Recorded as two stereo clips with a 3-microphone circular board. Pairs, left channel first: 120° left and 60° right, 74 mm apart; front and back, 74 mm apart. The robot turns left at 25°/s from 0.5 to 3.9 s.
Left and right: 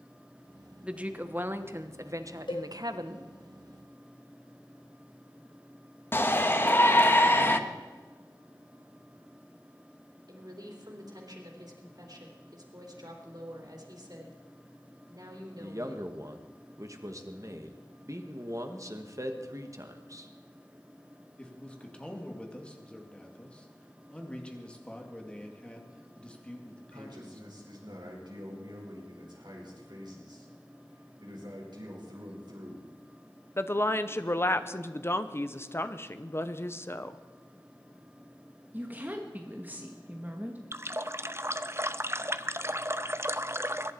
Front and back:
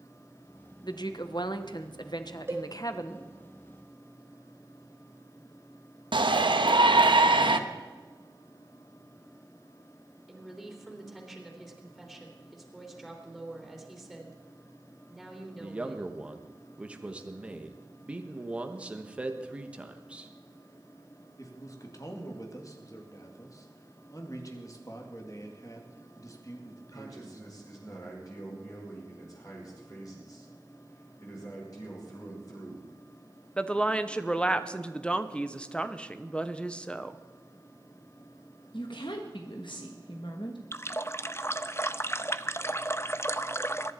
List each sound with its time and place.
0.8 s a woman speaking: 15° left, 1.1 m; by 3.3 s 45° right, 1.1 m
2.5 s a cowbell: 120° left, 1.9 m; by 2.7 s 115° left, 1.9 m
6.1 s a shout: straight behind, 1.1 m
10.3 s a woman speaking: 90° right, 3.5 m
15.6 s a man speaking: 105° right, 1.2 m
21.4 s a man speaking: 45° left, 2 m
26.9 s a man speaking: 40° right, 5 m
33.6 s a woman speaking: 70° left, 0.8 m
38.7 s a woman speaking: 5° left, 1.3 m
40.7 s a running tap: 35° right, 0.5 m